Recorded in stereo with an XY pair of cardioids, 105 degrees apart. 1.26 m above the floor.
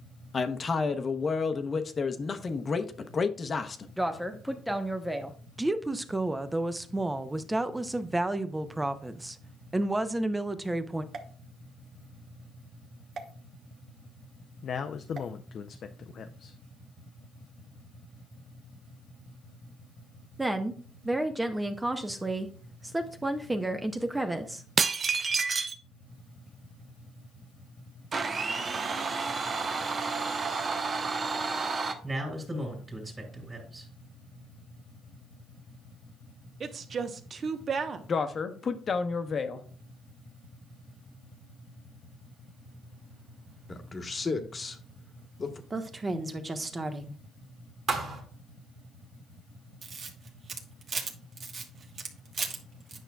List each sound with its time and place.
0.3 s a man speaking: 35° left, 0.8 m
4.0 s a woman speaking: 5° right, 1.1 m
5.6 s a woman speaking: 15° right, 0.7 m
11.1 s a pop: 55° right, 1.0 m
14.6 s a man speaking: 50° left, 0.5 m
20.4 s a woman speaking: 15° right, 0.6 m
24.8 s dishes clattering: 40° right, 0.7 m
28.1 s a blender: 40° right, 0.9 m
32.0 s a man speaking: 20° right, 2.5 m
36.6 s a woman speaking: 45° right, 0.9 m
38.1 s a woman speaking: 40° left, 0.9 m
43.7 s a man speaking: 30° left, 1.2 m
45.7 s a woman speaking: 30° right, 1.1 m
47.9 s a thud: 60° right, 1.9 m
49.8 s a camera shutter: 50° right, 1.3 m